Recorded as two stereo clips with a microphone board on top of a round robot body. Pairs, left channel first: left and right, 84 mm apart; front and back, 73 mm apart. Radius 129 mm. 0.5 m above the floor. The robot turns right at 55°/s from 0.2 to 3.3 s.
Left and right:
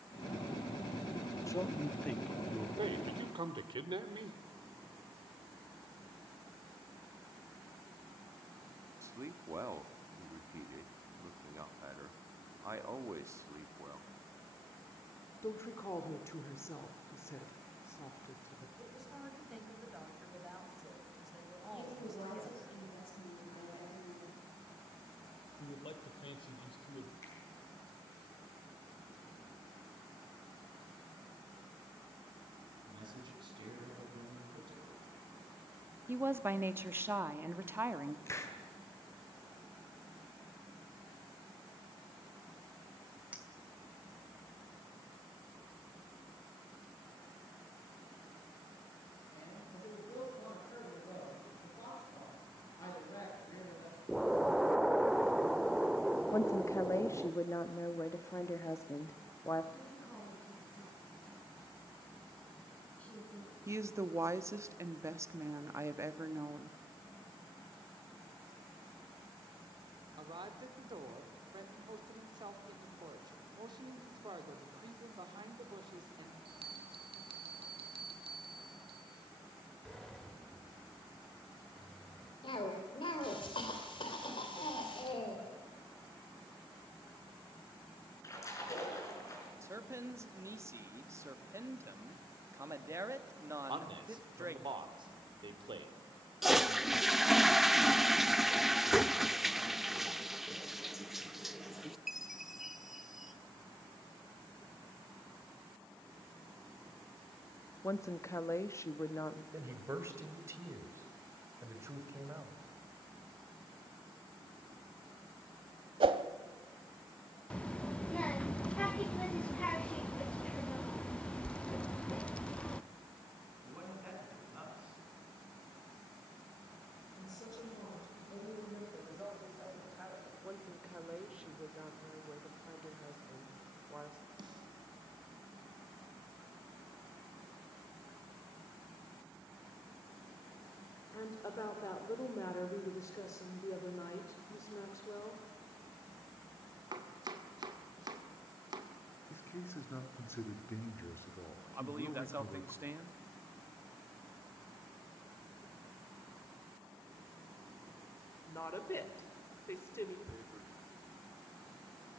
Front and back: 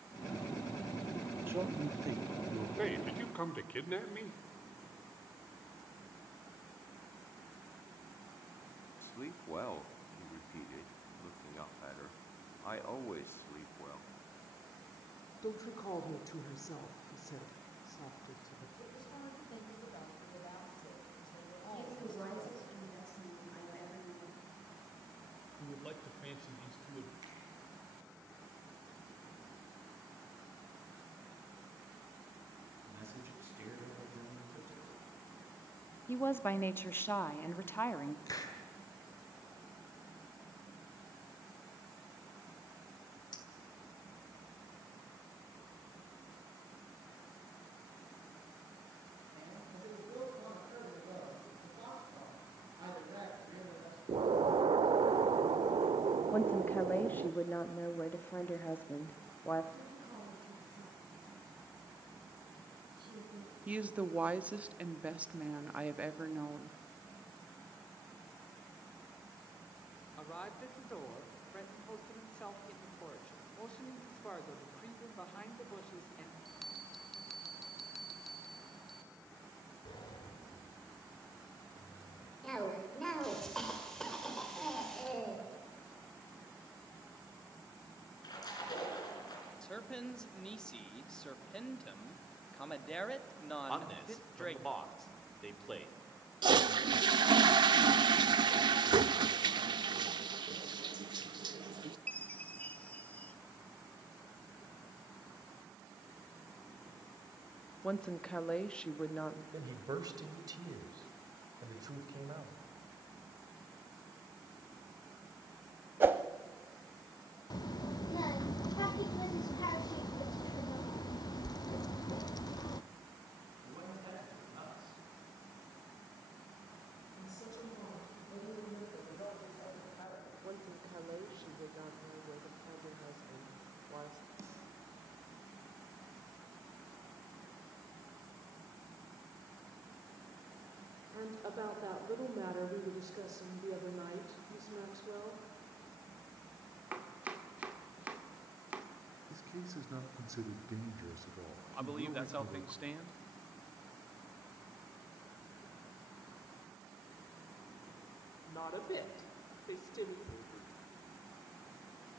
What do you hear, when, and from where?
1.5 s a man speaking: 130° left, 1.1 m; by 2.7 s 165° right, 1.1 m
2.8 s a man speaking: 100° right, 1.7 m; by 4.4 s 70° right, 1.7 m
9.0 s a man speaking: 45° right, 1.0 m
15.4 s a woman speaking: 35° left, 1.5 m
18.8 s a woman speaking: 5° right, 4 m
21.7 s a woman speaking: 75° left, 8.5 m
25.6 s a man speaking: 80° left, 1.9 m
27.2 s a finger snap: 145° left, 9.5 m
32.9 s a man speaking: 125° right, 6.5 m
36.1 s a woman speaking: 40° right, 1.3 m
38.3 s a hiss: 35° left, 2.5 m
43.3 s a clink: 15° right, 3 m
49.3 s a man speaking: 145° left, 10 m
54.1 s an explosion: 175° right, 0.6 m
56.3 s a woman speaking: 50° left, 1.0 m
59.7 s a woman speaking: 165° left, 8 m
63.7 s a woman speaking: 120° right, 1.1 m
70.2 s a man speaking: 75° right, 2.5 m
76.5 s a bell: 90° right, 2.5 m
79.8 s a sliding door: 5° left, 1.9 m
82.4 s a cough: 85° left, 3 m
88.2 s a splash: 35° left, 4.5 m
89.6 s a man speaking: 75° right, 1.5 m
93.7 s a man speaking: 85° right, 2 m
96.4 s a toilet flushing: 175° right, 0.7 m
102.1 s a chime: 10° right, 1.3 m
107.8 s a woman speaking: 70° left, 1.0 m
109.5 s a man speaking: 150° right, 2.5 m
116.0 s a whoosh: 115° right, 0.9 m
117.5 s a child speaking: 15° left, 0.6 m
123.6 s a man speaking: 170° right, 5.5 m
127.2 s a woman speaking: 45° left, 8 m
128.9 s a woman speaking: 5° right, 3 m
130.4 s a woman speaking: 170° right, 2 m
134.4 s a snare drum: 125° right, 1.8 m
141.1 s a woman speaking: 140° left, 1.9 m
146.9 s chopping: 115° right, 2 m
149.3 s a man speaking: 145° left, 1.8 m
151.7 s a man speaking: 120° right, 1.1 m
158.5 s a woman speaking: 30° left, 1.9 m
160.3 s tearing paper: 25° right, 0.8 m